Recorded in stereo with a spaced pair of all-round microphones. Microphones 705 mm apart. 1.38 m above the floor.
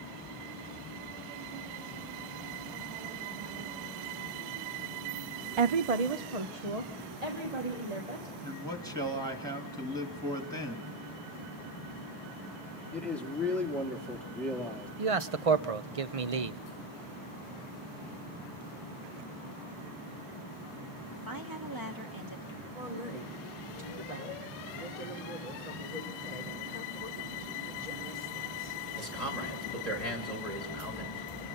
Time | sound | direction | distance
5.6 | a woman speaking | 45° right (ahead or behind) | 0.5 m
8.4 | a man speaking | 10° right (ahead or behind) | 2.5 m
12.9 | a man speaking | centre (ahead or behind) | 3.5 m
15.0 | a man speaking | 50° right (ahead or behind) | 1.0 m
21.1 | a woman speaking | 30° right (ahead or behind) | 2 m
22.6 | a woman speaking | 75° right (ahead or behind) | 5 m
29.0 | a man speaking | 65° right (ahead or behind) | 7.5 m